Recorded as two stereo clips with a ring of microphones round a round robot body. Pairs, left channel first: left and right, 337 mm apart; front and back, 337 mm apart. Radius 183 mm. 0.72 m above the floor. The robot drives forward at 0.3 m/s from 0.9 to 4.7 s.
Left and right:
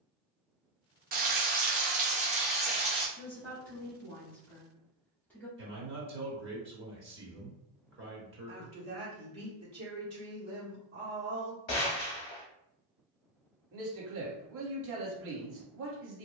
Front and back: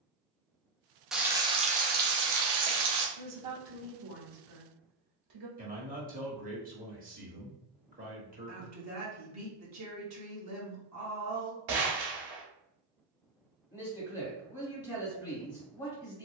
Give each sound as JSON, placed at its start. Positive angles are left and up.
{"t": 1.1, "sound": "frying", "azimuth_deg": -95, "distance_m": 0.6}
{"t": 3.2, "sound": "a woman speaking", "azimuth_deg": 175, "distance_m": 0.9}
{"t": 5.6, "sound": "a man speaking", "azimuth_deg": -125, "distance_m": 1.2}
{"t": 8.5, "sound": "a woman speaking", "azimuth_deg": -140, "distance_m": 1.3}
{"t": 11.7, "sound": "a gunshot", "azimuth_deg": 145, "distance_m": 0.7}
{"t": 13.7, "sound": "a man speaking", "azimuth_deg": -75, "distance_m": 1.8}